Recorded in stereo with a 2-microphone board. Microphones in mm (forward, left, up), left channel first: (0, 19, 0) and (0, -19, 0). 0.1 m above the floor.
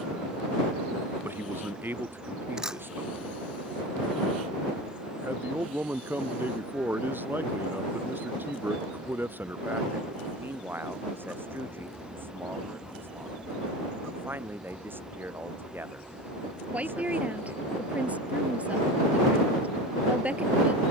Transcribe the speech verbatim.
but he was unable to complete this hope. Had the old woman come the day before, it is likely enough that Mister T-Brick would have sent her packing. Meanwhile, Princess Druji was smaller and smaller, and finally they disappeared altogether. Quite wearied out, the prince threw himself on the ground, while beckoning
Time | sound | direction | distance
1.2 | a man speaking | 70° right (ahead or behind) | ?
2.6 | a camera shutter | 20° right (ahead or behind) | ?
5.2 | a man speaking | 65° right (ahead or behind) | ?
10.4 | a man speaking | 75° right (ahead or behind) | ?
16.7 | a woman speaking | 40° right (ahead or behind) | ?